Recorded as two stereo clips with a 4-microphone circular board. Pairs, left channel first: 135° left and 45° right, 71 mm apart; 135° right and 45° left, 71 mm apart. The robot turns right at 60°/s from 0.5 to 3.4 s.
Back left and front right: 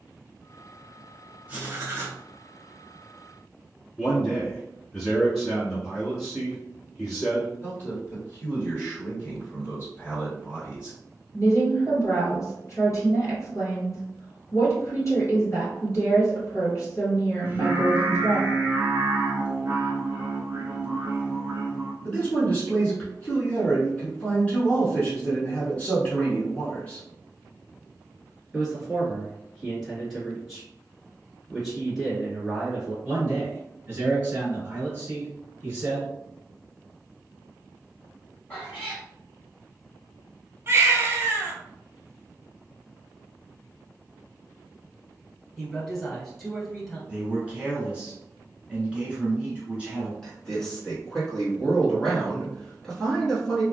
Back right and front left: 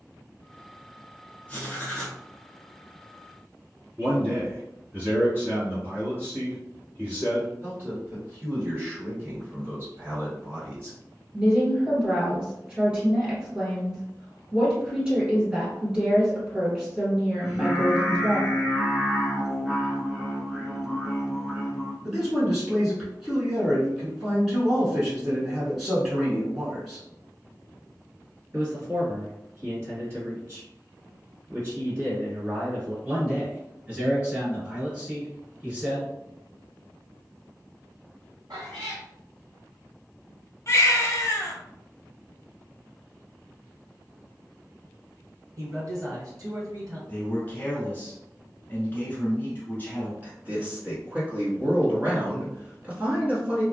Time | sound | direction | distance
1.5 | writing | 90° right | 0.9 m
4.0 | a man speaking | 60° left | 1.8 m
7.6 | a man speaking | 95° left | 1.7 m
11.3 | a woman speaking | 115° left | 1.8 m
17.4 | singing | 45° right | 0.9 m
22.0 | a man speaking | 125° left | 1.1 m
28.5 | a man speaking | 45° left | 1.8 m
33.0 | a man speaking | 10° right | 1.6 m
38.5 | a cat meowing | 70° left | 1.5 m
40.7 | a baby crying | 95° right | 0.7 m
45.6 | a man speaking | 50° left | 1.8 m
47.1 | a man speaking | 100° right | 1.2 m
50.2 | a man speaking | 70° left | 1.2 m